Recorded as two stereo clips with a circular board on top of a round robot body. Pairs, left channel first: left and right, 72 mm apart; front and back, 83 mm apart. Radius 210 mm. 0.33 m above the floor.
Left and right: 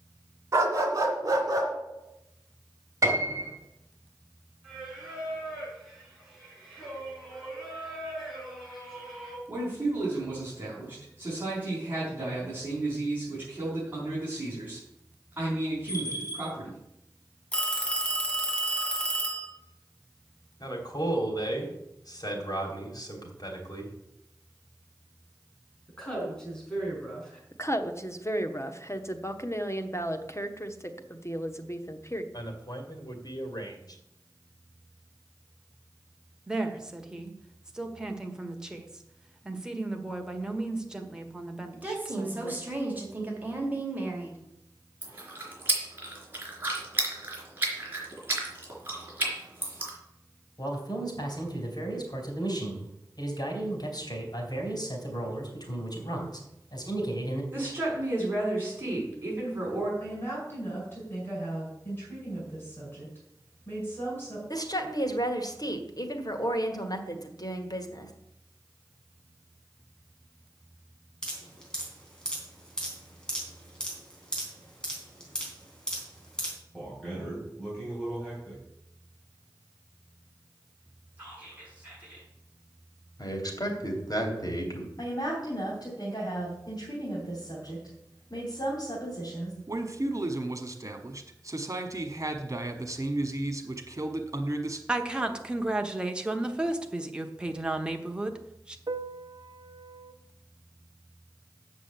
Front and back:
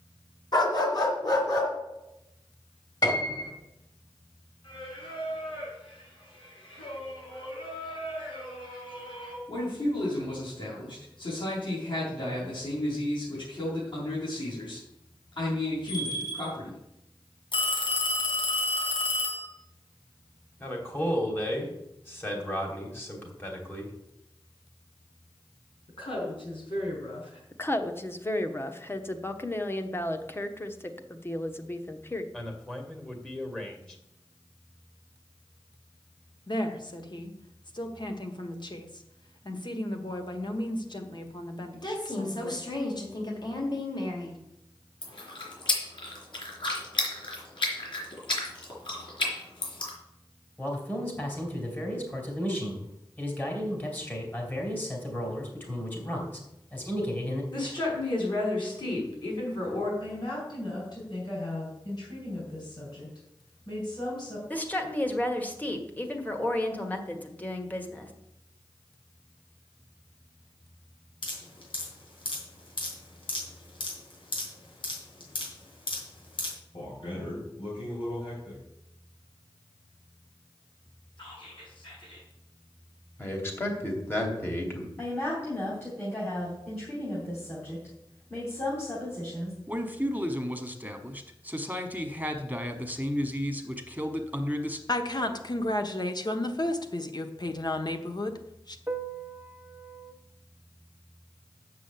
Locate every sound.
0.5 s a dog barking: 40° right, 2 m; by 1.7 s 50° right, 2.5 m
3.0 s a piano: 40° right, 5 m
4.6 s singing: straight ahead, 6 m
9.5 s a man speaking: 25° right, 4.5 m
15.9 s a bell: 45° left, 3.5 m
17.5 s a phone ringing: 15° left, 2.5 m
20.6 s a man speaking: 65° left, 3 m
25.9 s a woman speaking: 10° left, 5 m
27.5 s a woman speaking: 55° left, 1.3 m
32.3 s a man speaking: 80° left, 2.5 m
36.5 s a woman speaking: 10° right, 1.9 m
41.7 s a woman speaking: 25° right, 3 m
45.0 s chewing: 25° right, 3.5 m
50.6 s a man speaking: 65° left, 3.5 m
57.5 s a woman speaking: 25° right, 6 m
60.0 s a woman speaking: 30° left, 5.5 m
64.5 s a woman speaking: 70° left, 1.9 m
71.2 s dripping: 10° left, 3.5 m
76.7 s a man speaking: 10° left, 4.5 m
81.2 s whispering: 20° right, 6 m
83.2 s a man speaking: 65° left, 3 m
85.0 s a woman speaking: 60° left, 3.5 m
89.7 s a man speaking: 110° right, 1.4 m
94.9 s a woman speaking: 15° right, 1.4 m
98.9 s a piano: 115° right, 0.7 m